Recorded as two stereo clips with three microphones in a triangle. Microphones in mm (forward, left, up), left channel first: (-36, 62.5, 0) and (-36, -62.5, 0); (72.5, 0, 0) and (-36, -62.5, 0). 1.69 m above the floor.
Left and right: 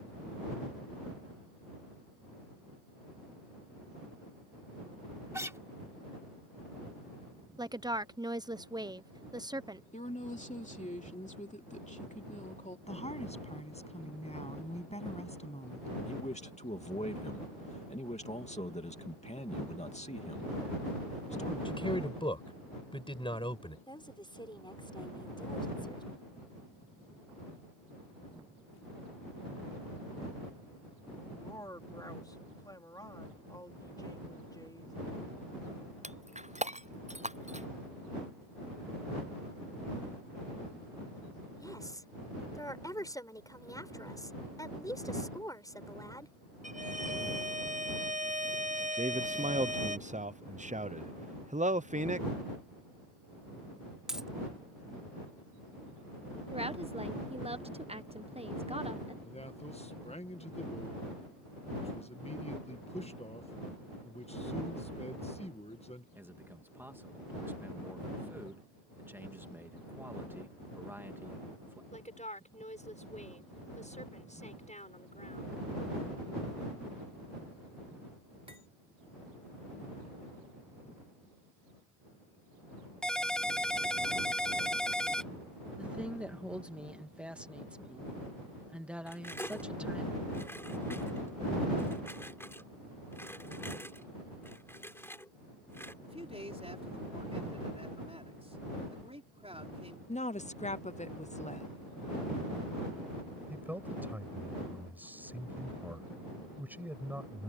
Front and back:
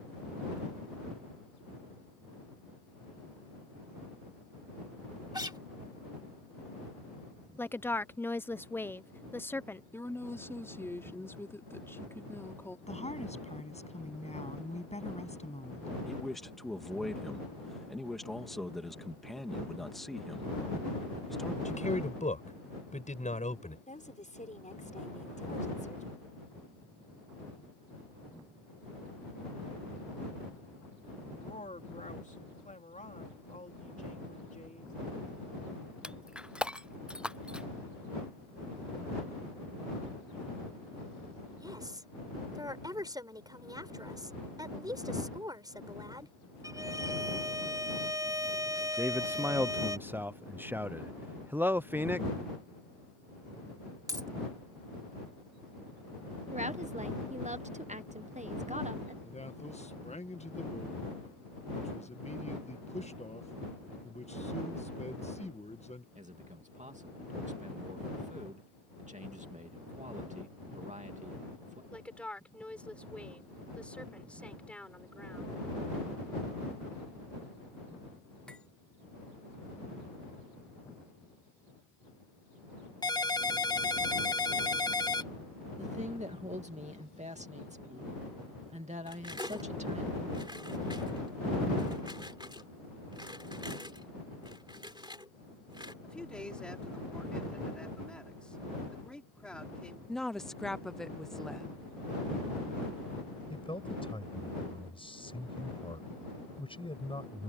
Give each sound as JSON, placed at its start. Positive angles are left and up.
{"t": 5.3, "sound": "a guitar", "azimuth_deg": -140}
{"t": 7.6, "sound": "a woman speaking", "azimuth_deg": -40}
{"t": 9.9, "sound": "a woman speaking", "azimuth_deg": 100}
{"t": 12.9, "sound": "a woman speaking", "azimuth_deg": 60}
{"t": 16.1, "sound": "a man speaking", "azimuth_deg": 120}
{"t": 21.6, "sound": "a man speaking", "azimuth_deg": 40}
{"t": 23.9, "sound": "a woman speaking", "azimuth_deg": 40}
{"t": 31.4, "sound": "a woman speaking", "azimuth_deg": 30}
{"t": 36.0, "sound": "breaking glass", "azimuth_deg": -65}
{"t": 41.6, "sound": "a woman speaking", "azimuth_deg": 150}
{"t": 46.6, "sound": "a violin", "azimuth_deg": -85}
{"t": 49.0, "sound": "a man speaking", "azimuth_deg": -75}
{"t": 54.1, "sound": "a dropped coin", "azimuth_deg": -170}
{"t": 56.5, "sound": "a woman speaking", "azimuth_deg": -130}
{"t": 59.2, "sound": "a man speaking", "azimuth_deg": 55}
{"t": 66.2, "sound": "a man speaking", "azimuth_deg": -165}
{"t": 71.9, "sound": "a woman speaking", "azimuth_deg": 110}
{"t": 78.5, "sound": "cutlery clinking", "azimuth_deg": -55}
{"t": 83.0, "sound": "a ringtone", "azimuth_deg": 10}
{"t": 85.8, "sound": "a woman speaking", "azimuth_deg": -170}
{"t": 89.1, "sound": "cutlery clinking", "azimuth_deg": 160}
{"t": 96.0, "sound": "a man speaking", "azimuth_deg": -50}
{"t": 100.1, "sound": "a woman speaking", "azimuth_deg": 115}
{"t": 103.5, "sound": "a man speaking", "azimuth_deg": -15}